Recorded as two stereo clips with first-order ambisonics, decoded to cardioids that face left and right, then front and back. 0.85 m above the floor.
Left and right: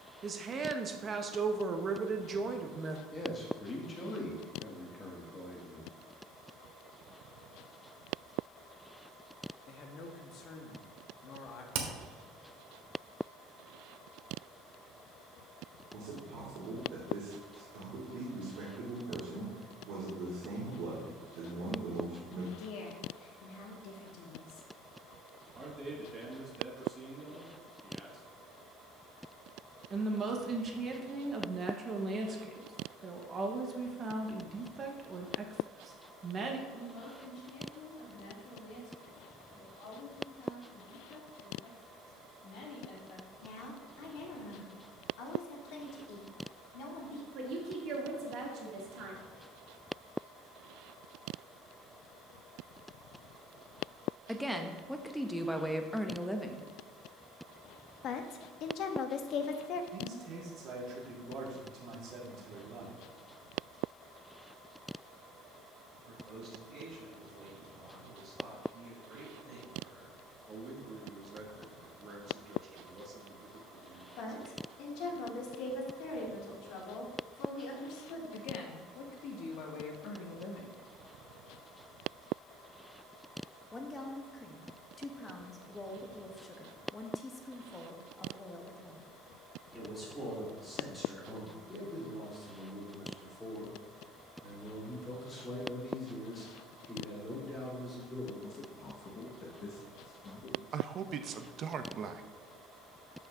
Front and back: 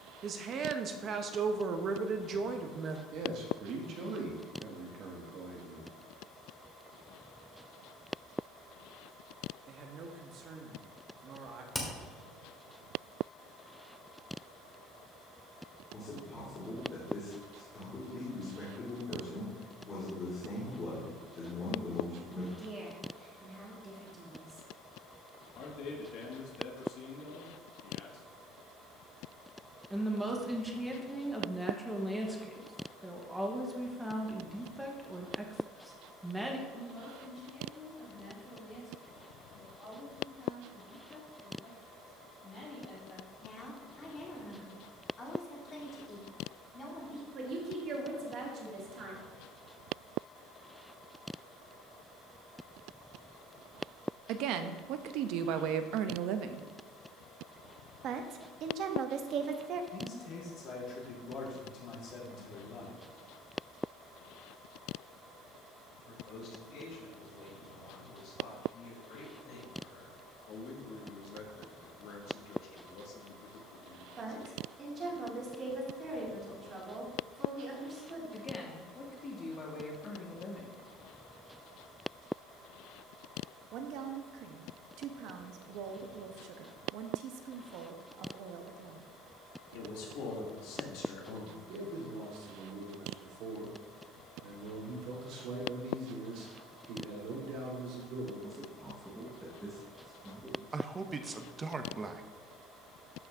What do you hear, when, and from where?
0.2 s a woman speaking: 145° right, 0.7 m
3.1 s a man speaking: 160° left, 1.6 m
9.7 s a man speaking: 135° left, 1.2 m
11.7 s hammering: 85° right, 1.3 m
15.9 s a man speaking: 65° right, 2 m
22.6 s a woman speaking: 110° left, 1.2 m
25.6 s a man speaking: 25° right, 1.6 m
29.9 s a woman speaking: 105° right, 0.9 m
36.7 s a woman speaking: 65° left, 2.5 m
43.4 s a woman speaking: 70° left, 1.9 m
47.4 s a woman speaking: 130° right, 2 m
54.3 s a woman speaking: straight behind, 0.6 m
58.0 s a woman speaking: 135° left, 0.8 m
59.9 s a man speaking: 45° right, 1.6 m
65.9 s a man speaking: 30° right, 3.5 m
70.5 s a man speaking: 35° right, 1.4 m
74.2 s a woman speaking: 115° left, 2 m
78.3 s a woman speaking: 65° left, 1.7 m
83.7 s a woman speaking: 165° left, 1.0 m
89.7 s a man speaking: 5° left, 2.5 m
91.7 s a man speaking: 165° left, 3 m
98.4 s a man speaking: 105° left, 1.3 m
100.7 s a man speaking: 120° right, 0.5 m